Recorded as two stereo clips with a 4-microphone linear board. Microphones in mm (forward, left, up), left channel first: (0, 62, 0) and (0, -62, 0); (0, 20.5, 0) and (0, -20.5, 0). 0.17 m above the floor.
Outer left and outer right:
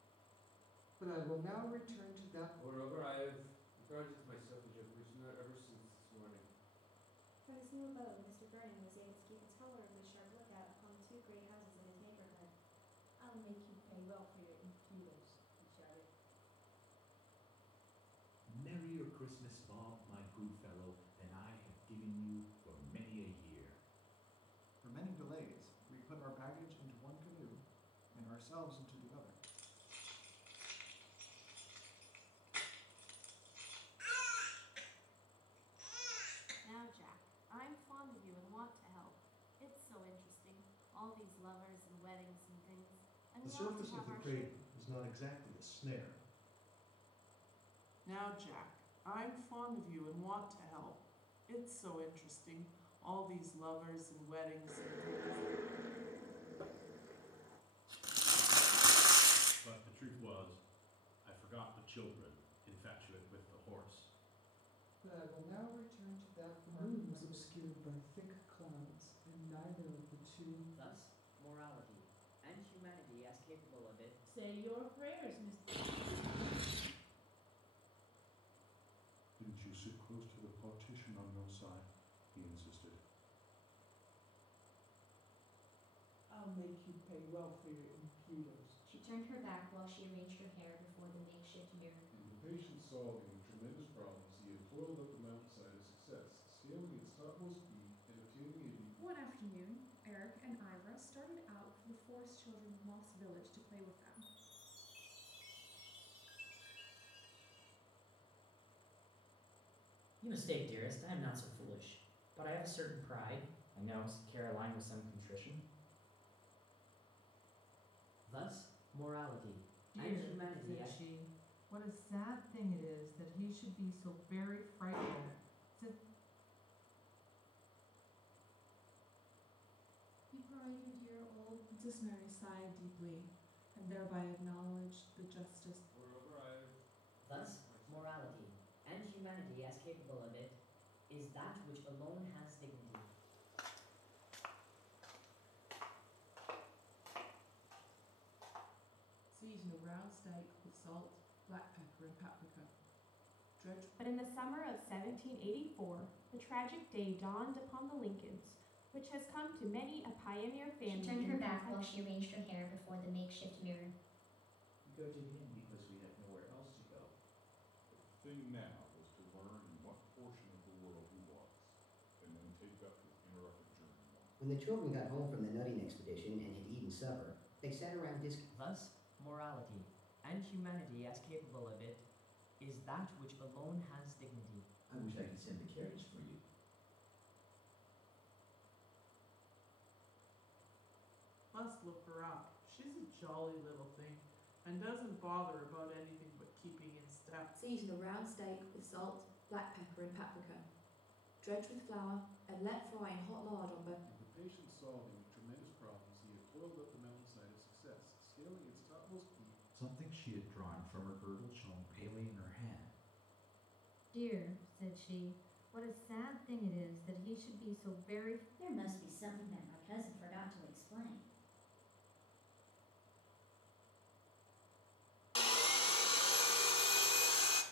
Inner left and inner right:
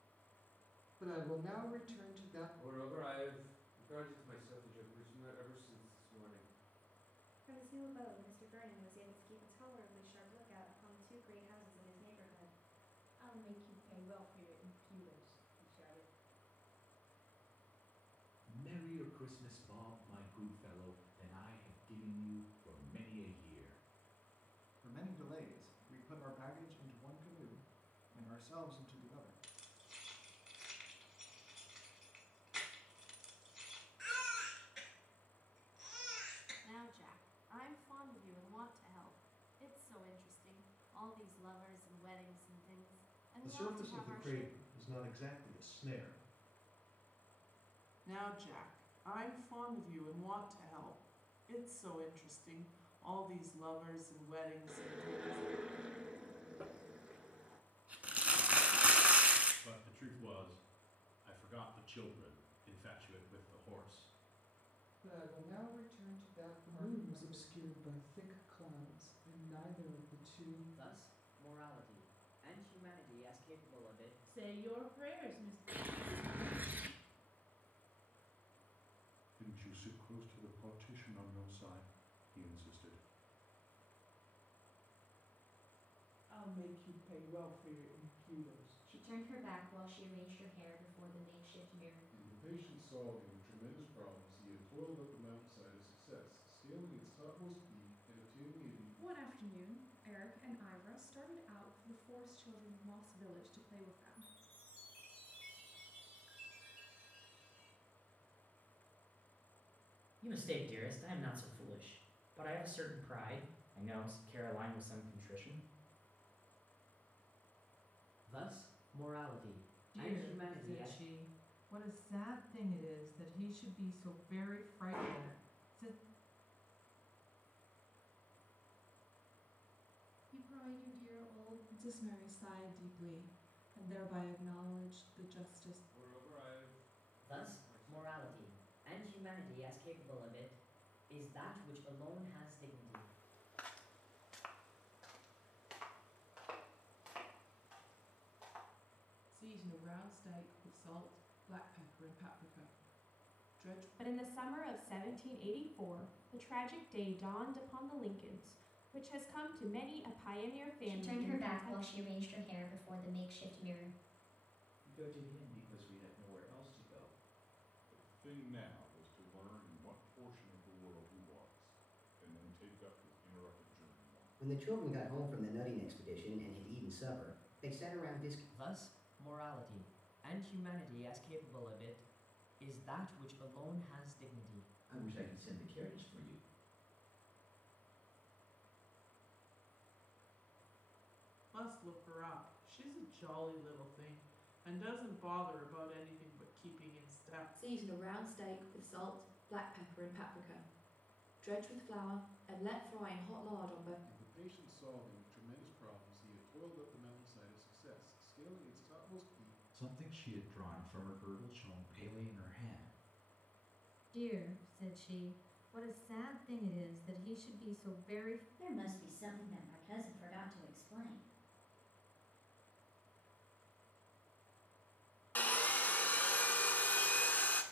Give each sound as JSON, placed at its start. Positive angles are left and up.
{"t": 1.0, "sound": "a woman speaking", "side_deg": -20, "distance_m": 1.4}
{"t": 2.6, "sound": "a man speaking", "side_deg": -50, "distance_m": 3.5}
{"t": 7.5, "sound": "a woman speaking", "side_deg": -55, "distance_m": 2.5}
{"t": 13.2, "sound": "a woman speaking", "side_deg": -30, "distance_m": 1.8}
{"t": 18.5, "sound": "a man speaking", "side_deg": 10, "distance_m": 2.5}
{"t": 24.8, "sound": "a man speaking", "side_deg": 0, "distance_m": 1.8}
{"t": 29.4, "sound": "keys jangling", "side_deg": -15, "distance_m": 1.1}
{"t": 34.0, "sound": "a baby crying", "side_deg": -5, "distance_m": 1.8}
{"t": 36.6, "sound": "a woman speaking", "side_deg": -15, "distance_m": 1.2}
{"t": 43.4, "sound": "a man speaking", "side_deg": 25, "distance_m": 2.5}
{"t": 48.1, "sound": "a woman speaking", "side_deg": 0, "distance_m": 1.1}
{"t": 54.7, "sound": "a whoosh", "side_deg": -25, "distance_m": 0.5}
{"t": 56.6, "sound": "crumpling", "side_deg": -40, "distance_m": 0.6}
{"t": 59.6, "sound": "a man speaking", "side_deg": -15, "distance_m": 1.7}
{"t": 65.0, "sound": "a woman speaking", "side_deg": -30, "distance_m": 3.5}
{"t": 66.7, "sound": "a woman speaking", "side_deg": -20, "distance_m": 2.5}
{"t": 70.7, "sound": "a man speaking", "side_deg": -5, "distance_m": 3.0}
{"t": 74.3, "sound": "a woman speaking", "side_deg": -45, "distance_m": 2.5}
{"t": 75.7, "sound": "a whoosh", "side_deg": -55, "distance_m": 0.6}
{"t": 79.4, "sound": "a man speaking", "side_deg": -55, "distance_m": 2.0}
{"t": 86.3, "sound": "a woman speaking", "side_deg": -60, "distance_m": 3.5}
{"t": 88.8, "sound": "a woman speaking", "side_deg": -45, "distance_m": 4.0}
{"t": 92.1, "sound": "a man speaking", "side_deg": -15, "distance_m": 2.5}
{"t": 99.0, "sound": "a woman speaking", "side_deg": -25, "distance_m": 1.9}
{"t": 104.1, "sound": "a chime", "side_deg": -10, "distance_m": 3.5}
{"t": 110.2, "sound": "a man speaking", "side_deg": -35, "distance_m": 2.5}
{"t": 113.8, "sound": "a man speaking", "side_deg": -45, "distance_m": 2.5}
{"t": 118.3, "sound": "a man speaking", "side_deg": -35, "distance_m": 1.4}
{"t": 119.9, "sound": "a woman speaking", "side_deg": 10, "distance_m": 1.2}
{"t": 124.9, "sound": "hammering", "side_deg": -60, "distance_m": 3.5}
{"t": 130.3, "sound": "a woman speaking", "side_deg": -30, "distance_m": 1.7}
{"t": 131.7, "sound": "a woman speaking", "side_deg": -15, "distance_m": 1.5}
{"t": 135.9, "sound": "a man speaking", "side_deg": -65, "distance_m": 3.5}
{"t": 137.2, "sound": "a man speaking", "side_deg": -65, "distance_m": 3.0}
{"t": 142.9, "sound": "footsteps", "side_deg": 60, "distance_m": 1.0}
{"t": 149.3, "sound": "a woman speaking", "side_deg": -25, "distance_m": 2.0}
{"t": 154.0, "sound": "a woman speaking", "side_deg": 10, "distance_m": 1.2}
{"t": 160.9, "sound": "a woman speaking", "side_deg": 10, "distance_m": 3.0}
{"t": 164.8, "sound": "a man speaking", "side_deg": -25, "distance_m": 2.5}
{"t": 167.9, "sound": "a man speaking", "side_deg": -25, "distance_m": 3.5}
{"t": 174.4, "sound": "a man speaking", "side_deg": -50, "distance_m": 3.0}
{"t": 178.5, "sound": "a man speaking", "side_deg": 10, "distance_m": 1.1}
{"t": 184.9, "sound": "a man speaking", "side_deg": -55, "distance_m": 3.0}
{"t": 191.5, "sound": "a woman speaking", "side_deg": -25, "distance_m": 1.7}
{"t": 197.6, "sound": "a woman speaking", "side_deg": 25, "distance_m": 2.0}
{"t": 204.1, "sound": "a man speaking", "side_deg": -20, "distance_m": 1.7}
{"t": 209.7, "sound": "a man speaking", "side_deg": -15, "distance_m": 1.6}
{"t": 214.1, "sound": "a woman speaking", "side_deg": 10, "distance_m": 1.0}
{"t": 218.6, "sound": "a woman speaking", "side_deg": 0, "distance_m": 2.5}
{"t": 225.3, "sound": "sawing", "side_deg": 55, "distance_m": 0.5}